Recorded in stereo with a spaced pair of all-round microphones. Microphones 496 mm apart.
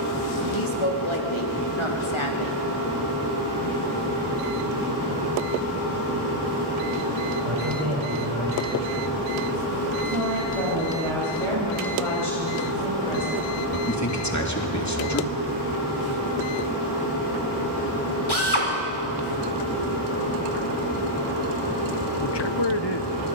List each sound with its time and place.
0.5 s a woman speaking: 70° left (ahead or behind), 3 m
7.4 s a man speaking: 75° right (ahead or behind), 5.5 m
10.1 s a woman speaking: 80° right, 9.5 m
13.7 s a man speaking: 35° left (ahead or behind), 2.5 m
18.3 s a drill: 70° left (ahead or behind), 4 m
22.2 s a man speaking: 55° left (ahead or behind), 0.7 m